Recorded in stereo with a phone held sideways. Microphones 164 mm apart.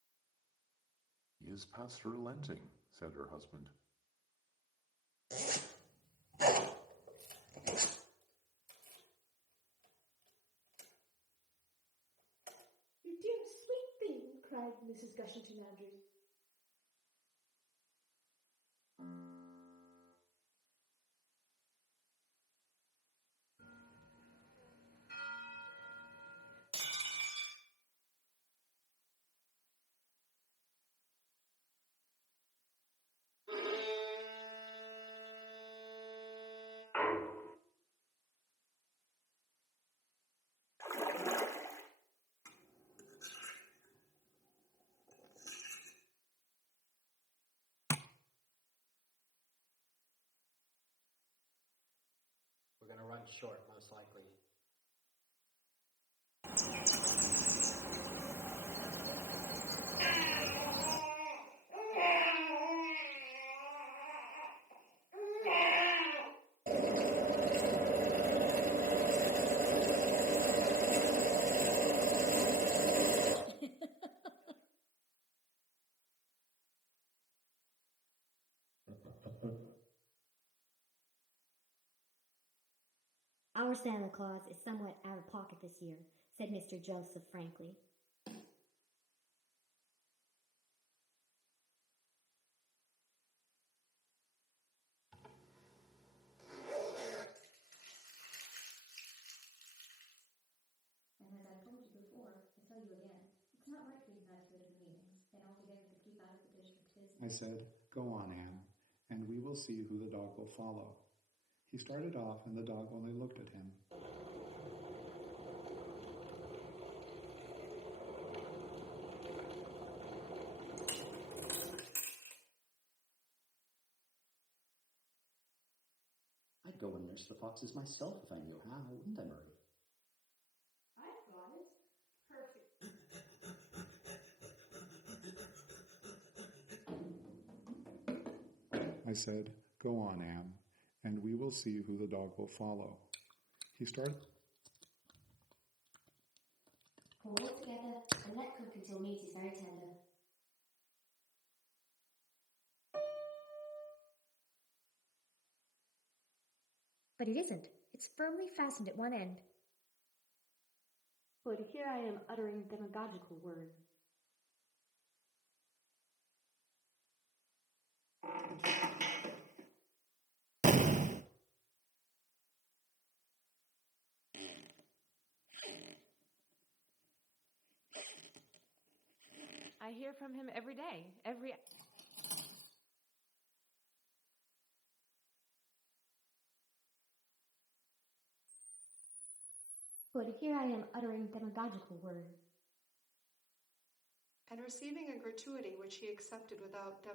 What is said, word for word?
"He is past relenting," said her husband. "You dear sweet thing," cried Missus Gushington Andrews. We're going to run short, most likely. "Our Santa Claus is somewhat out of pocket this year," said Mister Joseph frankly. And as I've told you before, I tell you again, it's not right to be infatuated in meetings, and altogether to keep out of the district's business. I said, "Go on, Anne, and we will see who the dog will follow." He started off, and the dog only looked at him. "I'd go and nurse the foxes myself if I knew how, wouldn't I, Murray?" "I've got it. Perfect." I said, "Go on, Anne, and we will see who the dog will follow." He started. "Pull all together and let cook until meat is very tender." "But it isn't. It's firmly fastened at one end." "But here I am uttering demagogical words." "I hear from him every day, every..." "But here I am uttering demagogical words." "And receiving a gratuity which he accepted without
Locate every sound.
1.4 s a man speaking: 25° right (ahead or behind), 1.2 m
5.3 s a zipper: 60° right (ahead or behind), 1.7 m
6.9 s keys jangling: 60° right (ahead or behind), 3 m
13.0 s a woman speaking: 75° right (ahead or behind), 2 m
19.0 s a piano: 45° right (ahead or behind), 4 m
23.6 s a bell: 75° left (ahead or behind), 9 m
26.7 s dishes clattering: 35° right (ahead or behind), 2.5 m
33.5 s a violin: 25° right (ahead or behind), 4 m
36.9 s a clunk: 10° left (ahead or behind), 0.9 m
40.8 s a splash: 20° left (ahead or behind), 1.3 m
42.5 s cutlery clinking: 20° left (ahead or behind), 2 m
47.9 s tapping: 15° left (ahead or behind), 0.6 m
52.8 s a man speaking: 30° right (ahead or behind), 2 m
56.4 s a bird: 15° right (ahead or behind), 1.2 m
60.0 s a baby crying: 55° left (ahead or behind), 5 m
66.7 s a drill: 55° right (ahead or behind), 6.5 m
73.5 s a giggle: 35° left (ahead or behind), 0.8 m
78.9 s laughter: 50° right (ahead or behind), 1.8 m
83.5 s a woman speaking: 40° right (ahead or behind), 0.9 m
88.3 s a snare drum: 30° left (ahead or behind), 6 m
95.1 s a zipper: centre (ahead or behind), 3.5 m
97.3 s crumpling: 80° left, 4.5 m
101.2 s a woman speaking: 20° left (ahead or behind), 7.5 m
107.2 s a man speaking: 50° right (ahead or behind), 1.8 m
113.9 s boiling: 40° right (ahead or behind), 4 m
120.8 s a dropped coin: 15° left (ahead or behind), 2.5 m
126.6 s a man speaking: 30° right (ahead or behind), 2.0 m
131.0 s a woman speaking: 65° left (ahead or behind), 8.5 m
132.8 s breathing: 40° left (ahead or behind), 1.4 m
136.9 s running footsteps: 5° right (ahead or behind), 3 m; by 138.9 s 10° left (ahead or behind), 5.5 m
139.0 s a man speaking: 55° right (ahead or behind), 0.6 m
143.1 s chewing: 30° right (ahead or behind), 0.8 m
147.2 s a woman speaking: 30° left (ahead or behind), 7 m
152.9 s a piano: 10° right (ahead or behind), 2.5 m
157.2 s a woman speaking: 65° left (ahead or behind), 0.8 m
161.4 s a woman speaking: 10° left (ahead or behind), 1.4 m
168.2 s a squeak: 50° right (ahead or behind), 1.0 m
170.6 s an explosion: 50° right (ahead or behind), 0.5 m
174.3 s a squeak: 50° right (ahead or behind), 0.9 m
179.8 s a woman speaking: 5° left (ahead or behind), 0.8 m
181.7 s cutlery clinking: 50° left (ahead or behind), 1.5 m
188.5 s a camera shutter: 15° left (ahead or behind), 5 m
190.1 s a woman speaking: 25° right (ahead or behind), 1.4 m
194.5 s a woman speaking: 5° right (ahead or behind), 3 m